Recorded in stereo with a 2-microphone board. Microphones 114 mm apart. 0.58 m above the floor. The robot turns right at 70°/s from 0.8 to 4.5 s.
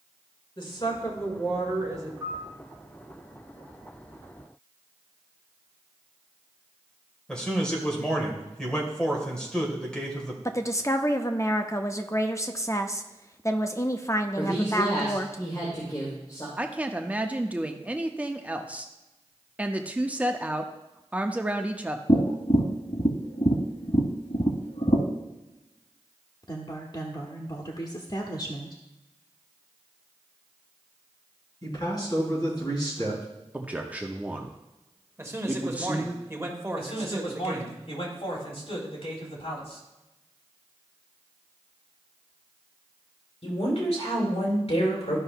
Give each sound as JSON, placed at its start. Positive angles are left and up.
{"t": 0.6, "sound": "a woman speaking", "azimuth_deg": 130, "distance_m": 2.5}
{"t": 2.2, "sound": "a piano", "side_deg": -25, "distance_m": 4.0}
{"t": 7.3, "sound": "a man speaking", "side_deg": 5, "distance_m": 2.0}
{"t": 10.4, "sound": "a woman speaking", "side_deg": 25, "distance_m": 0.6}
{"t": 14.4, "sound": "a man speaking", "side_deg": 35, "distance_m": 2.5}
{"t": 16.6, "sound": "a woman speaking", "side_deg": -10, "distance_m": 0.6}
{"t": 22.1, "sound": "tapping", "side_deg": 65, "distance_m": 1.4}
{"t": 26.4, "sound": "a woman speaking", "side_deg": 40, "distance_m": 0.9}
{"t": 31.6, "sound": "a man speaking", "side_deg": 35, "distance_m": 4.0}
{"t": 33.5, "sound": "a man speaking", "side_deg": -15, "distance_m": 0.8}
{"t": 35.2, "sound": "a man speaking", "side_deg": -25, "distance_m": 1.5}
{"t": 36.8, "sound": "a man speaking", "side_deg": 55, "distance_m": 3.5}
{"t": 43.4, "sound": "a woman speaking", "side_deg": 60, "distance_m": 2.5}